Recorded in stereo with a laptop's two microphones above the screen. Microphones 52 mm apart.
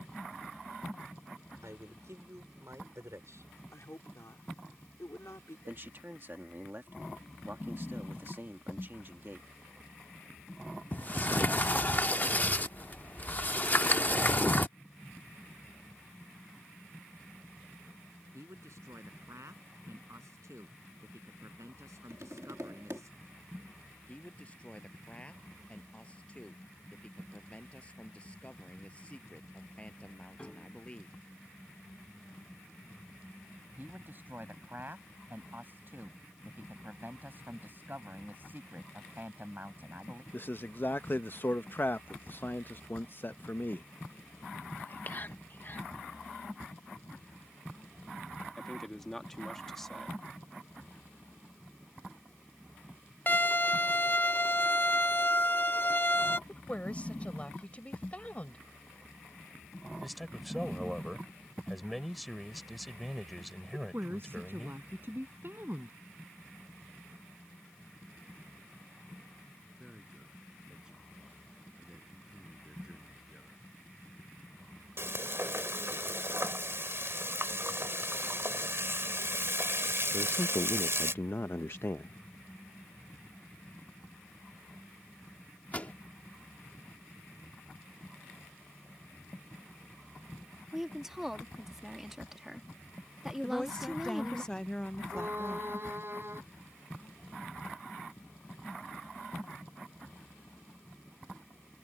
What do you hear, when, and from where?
1.6 s a man speaking: 70° right (ahead or behind)
3.7 s a woman speaking: 70° left (ahead or behind)
5.7 s a man speaking: 45° right (ahead or behind)
10.9 s a sliding door: 35° left (ahead or behind)
18.3 s a man speaking: 75° right (ahead or behind)
22.1 s tapping: 75° right (ahead or behind)
24.1 s a man speaking: 25° left (ahead or behind)
30.4 s a piano: 15° left (ahead or behind)
33.8 s a man speaking: 40° right (ahead or behind)
40.3 s a man speaking: 40° left (ahead or behind)
44.8 s whispering: 40° left (ahead or behind)
48.6 s a man speaking: 10° left (ahead or behind)
53.3 s a violin: 40° left (ahead or behind)
56.5 s a woman speaking: 25° left (ahead or behind)
60.0 s a man speaking: centre (ahead or behind)
63.7 s a woman speaking: 45° right (ahead or behind)
69.8 s a man speaking: 15° right (ahead or behind)
75.0 s frying: 55° right (ahead or behind)
80.1 s a man speaking: 50° left (ahead or behind)
85.7 s a pop: 30° left (ahead or behind)
90.7 s a woman speaking: 10° right (ahead or behind)
93.4 s a woman speaking: 15° left (ahead or behind)
95.1 s a violin: 50° right (ahead or behind)